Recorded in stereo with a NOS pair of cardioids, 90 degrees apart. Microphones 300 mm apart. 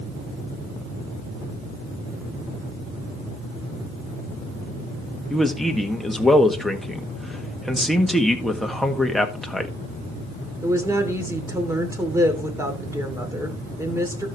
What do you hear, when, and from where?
5.3 s a man speaking: straight ahead, 1.7 m
10.6 s a woman speaking: 10° right, 3 m